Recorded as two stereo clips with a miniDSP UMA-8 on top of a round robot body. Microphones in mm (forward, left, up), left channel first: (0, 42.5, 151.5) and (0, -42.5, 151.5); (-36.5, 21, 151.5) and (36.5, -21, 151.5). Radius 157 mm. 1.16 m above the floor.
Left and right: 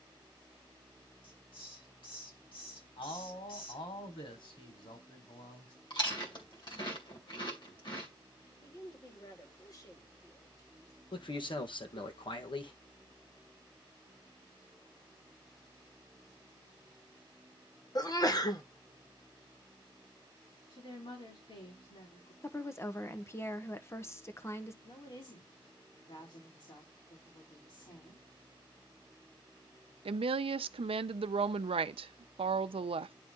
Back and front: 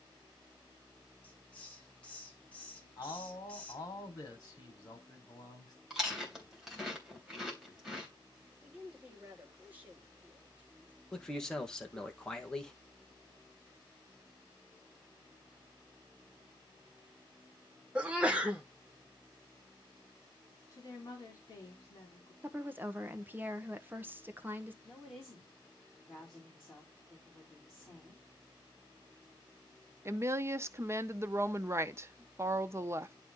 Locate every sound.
1.2 s a hiss: 75° left, 3.5 m
3.0 s a man speaking: 100° left, 4 m
5.9 s chewing: 55° left, 3 m
8.5 s a woman speaking: 45° left, 3 m
11.1 s a man speaking: 70° left, 1.4 m
17.9 s a sneeze: 45° left, 1.8 m
20.7 s a woman speaking: 100° left, 4.5 m
22.4 s a woman speaking: 35° left, 1.1 m
24.8 s a woman speaking: 65° left, 4 m
30.1 s a woman speaking: 90° right, 0.6 m